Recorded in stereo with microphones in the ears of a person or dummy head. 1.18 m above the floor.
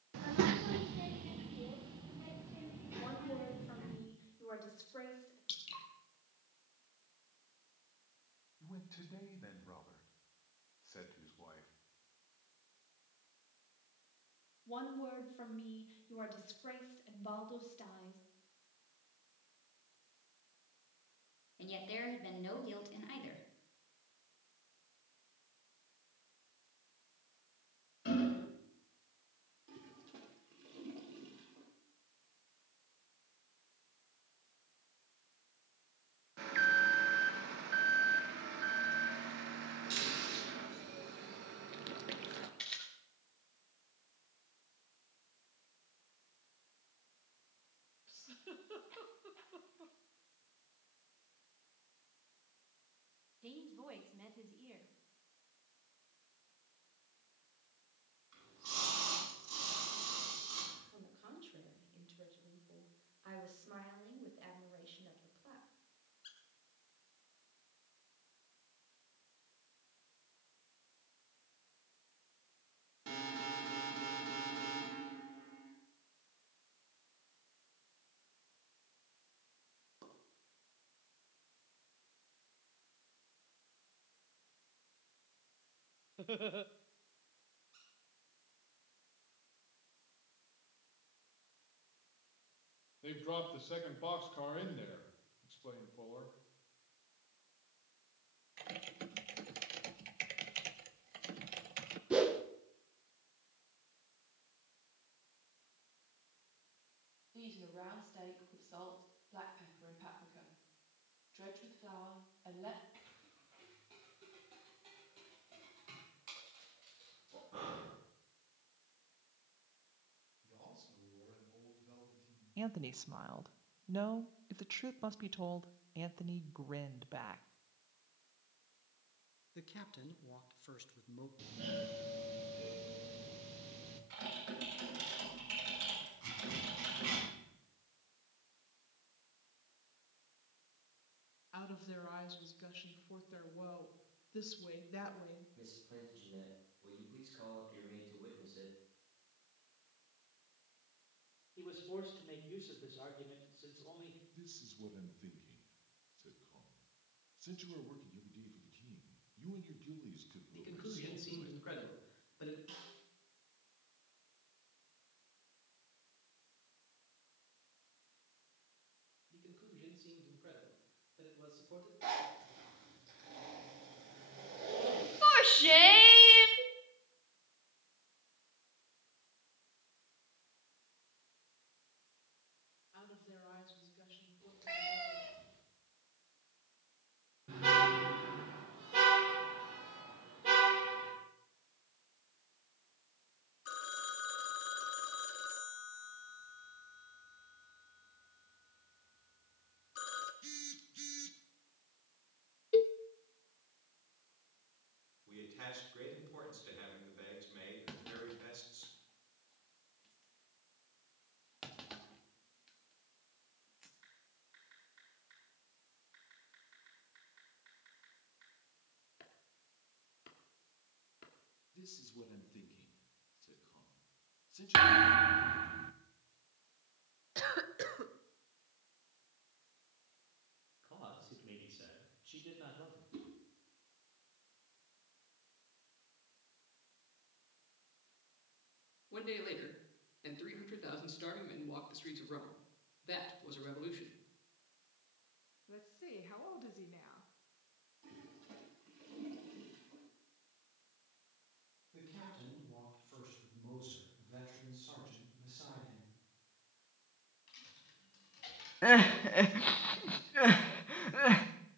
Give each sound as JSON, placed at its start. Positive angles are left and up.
{"t": 0.1, "sound": "a child speaking", "side_deg": -70, "distance_m": 0.8}
{"t": 3.0, "sound": "a woman speaking", "side_deg": 20, "distance_m": 4.0}
{"t": 5.5, "sound": "dripping", "side_deg": 30, "distance_m": 2.0}
{"t": 8.6, "sound": "a man speaking", "side_deg": 15, "distance_m": 1.7}
{"t": 14.7, "sound": "a woman speaking", "side_deg": 35, "distance_m": 3.0}
{"t": 21.6, "sound": "a woman speaking", "side_deg": 65, "distance_m": 3.0}
{"t": 28.1, "sound": "hammering", "side_deg": 55, "distance_m": 2.5}
{"t": 29.7, "sound": "a toilet flushing", "side_deg": -60, "distance_m": 3.0}
{"t": 36.4, "sound": "an alarm", "side_deg": -60, "distance_m": 1.8}
{"t": 42.6, "sound": "a camera shutter", "side_deg": 5, "distance_m": 2.5}
{"t": 48.1, "sound": "a giggle", "side_deg": -10, "distance_m": 1.7}
{"t": 53.4, "sound": "a woman speaking", "side_deg": -10, "distance_m": 2.5}
{"t": 58.3, "sound": "a splash", "side_deg": -85, "distance_m": 10.0}
{"t": 60.9, "sound": "a woman speaking", "side_deg": -65, "distance_m": 4.5}
{"t": 66.2, "sound": "a squeak", "side_deg": 40, "distance_m": 1.2}
{"t": 73.1, "sound": "an alarm", "side_deg": -70, "distance_m": 5.5}
{"t": 80.0, "sound": "a pop", "side_deg": -70, "distance_m": 3.5}
{"t": 86.2, "sound": "laughter", "side_deg": -20, "distance_m": 0.6}
{"t": 87.7, "sound": "a squeak", "side_deg": -80, "distance_m": 9.0}
{"t": 93.0, "sound": "a man speaking", "side_deg": 30, "distance_m": 2.0}
{"t": 98.6, "sound": "typing on a keyboard", "side_deg": -40, "distance_m": 0.6}
{"t": 102.1, "sound": "a whoosh", "side_deg": -10, "distance_m": 1.1}
{"t": 107.3, "sound": "a woman speaking", "side_deg": -20, "distance_m": 6.0}
{"t": 112.9, "sound": "footsteps", "side_deg": -15, "distance_m": 5.0}
{"t": 117.5, "sound": "breathing", "side_deg": -35, "distance_m": 2.0}
{"t": 120.4, "sound": "a man speaking", "side_deg": -55, "distance_m": 8.5}
{"t": 122.6, "sound": "a woman speaking", "side_deg": -20, "distance_m": 0.5}
{"t": 129.6, "sound": "a man speaking", "side_deg": 50, "distance_m": 1.0}
{"t": 131.4, "sound": "a doorbell", "side_deg": -35, "distance_m": 1.9}
{"t": 134.1, "sound": "typing on a keyboard", "side_deg": -85, "distance_m": 7.0}
{"t": 136.2, "sound": "a zipper", "side_deg": -85, "distance_m": 6.0}
{"t": 141.5, "sound": "a woman speaking", "side_deg": 75, "distance_m": 1.9}
{"t": 145.6, "sound": "a man speaking", "side_deg": -85, "distance_m": 6.5}
{"t": 151.6, "sound": "a man speaking", "side_deg": 20, "distance_m": 4.5}
{"t": 154.3, "sound": "a man speaking", "side_deg": -60, "distance_m": 1.7}
{"t": 160.5, "sound": "a man speaking", "side_deg": 70, "distance_m": 4.0}
{"t": 162.7, "sound": "a snare drum", "side_deg": -40, "distance_m": 10.0}
{"t": 169.3, "sound": "a man speaking", "side_deg": -65, "distance_m": 3.5}
{"t": 172.0, "sound": "a zipper", "side_deg": -55, "distance_m": 8.5}
{"t": 175.2, "sound": "a shout", "side_deg": 10, "distance_m": 1.5}
{"t": 176.6, "sound": "dishes clattering", "side_deg": -55, "distance_m": 3.0}
{"t": 182.9, "sound": "a woman speaking", "side_deg": 70, "distance_m": 6.5}
{"t": 184.4, "sound": "a cat meowing", "side_deg": -20, "distance_m": 4.0}
{"t": 187.5, "sound": "a car horn", "side_deg": -40, "distance_m": 7.5}
{"t": 193.7, "sound": "a phone ringing", "side_deg": 65, "distance_m": 1.1}
{"t": 200.4, "sound": "a phone buzzing", "side_deg": -60, "distance_m": 1.2}
{"t": 202.7, "sound": "a cowbell", "side_deg": 35, "distance_m": 0.6}
{"t": 205.3, "sound": "a man speaking", "side_deg": -90, "distance_m": 10.0}
{"t": 207.9, "sound": "a clunk", "side_deg": -5, "distance_m": 1.4}
{"t": 214.0, "sound": "typing on a keyboard", "side_deg": -80, "distance_m": 8.0}
{"t": 219.2, "sound": "chopping", "side_deg": 50, "distance_m": 1.7}
{"t": 221.7, "sound": "a man speaking", "side_deg": 85, "distance_m": 2.5}
{"t": 224.7, "sound": "a thud", "side_deg": -25, "distance_m": 0.7}
{"t": 227.3, "sound": "a cough", "side_deg": -60, "distance_m": 1.0}
{"t": 230.8, "sound": "a man speaking", "side_deg": -80, "distance_m": 2.5}
{"t": 233.1, "sound": "a whoosh", "side_deg": -80, "distance_m": 7.0}
{"t": 239.1, "sound": "a man speaking", "side_deg": 55, "distance_m": 3.0}
{"t": 245.7, "sound": "a woman speaking", "side_deg": 80, "distance_m": 1.0}
{"t": 248.0, "sound": "a toilet flushing", "side_deg": -75, "distance_m": 7.0}
{"t": 251.9, "sound": "a man speaking", "side_deg": -75, "distance_m": 7.0}
{"t": 257.5, "sound": "a dropped coin", "side_deg": 55, "distance_m": 2.0}
{"t": 258.8, "sound": "crying", "side_deg": 10, "distance_m": 0.6}